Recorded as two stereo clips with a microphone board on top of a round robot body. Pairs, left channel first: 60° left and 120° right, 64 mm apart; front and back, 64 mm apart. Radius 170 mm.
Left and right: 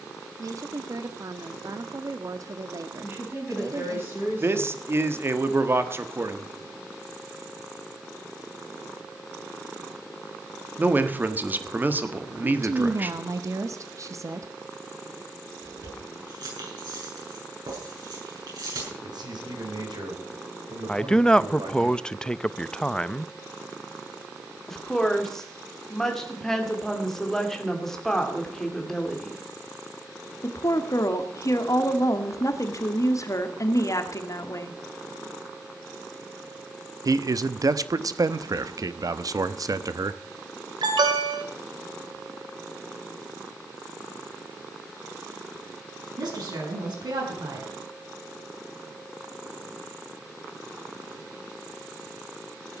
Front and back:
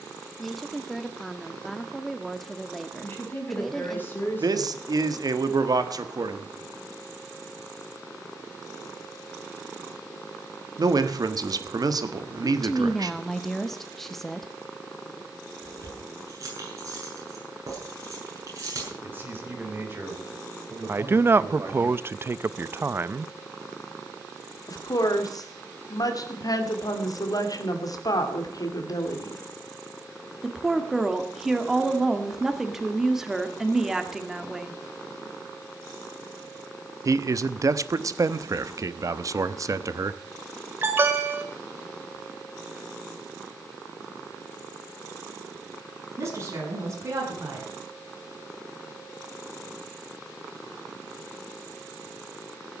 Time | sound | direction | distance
0.4 | a woman speaking | 85° right | 1.6 m
3.0 | a woman speaking | 60° right | 6 m
4.4 | a man speaking | 170° right | 1.8 m
10.8 | a man speaking | straight behind | 1.7 m
12.4 | a woman speaking | 85° right | 1.1 m
15.6 | keys jangling | 135° right | 7.5 m
19.0 | a man speaking | 120° right | 4.5 m
20.9 | a man speaking | 135° left | 0.6 m
24.7 | a woman speaking | 25° right | 2.5 m
30.4 | a woman speaking | 95° left | 2 m
37.0 | a man speaking | 145° right | 1.1 m
40.8 | an alarm | 120° right | 2 m
46.2 | a woman speaking | 130° right | 6.5 m